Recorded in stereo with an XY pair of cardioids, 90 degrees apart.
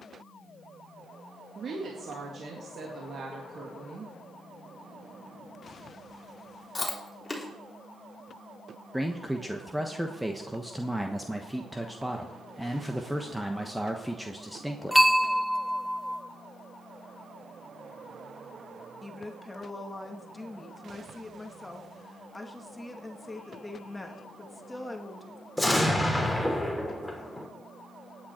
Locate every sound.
1.6 s a woman speaking: 55° right, 2 m
6.8 s chewing: 20° left, 3.5 m
8.9 s a man speaking: 5° right, 1.2 m
14.9 s a bell: straight ahead, 1.0 m
19.0 s a woman speaking: 15° left, 1.6 m
25.6 s an explosion: 5° left, 3 m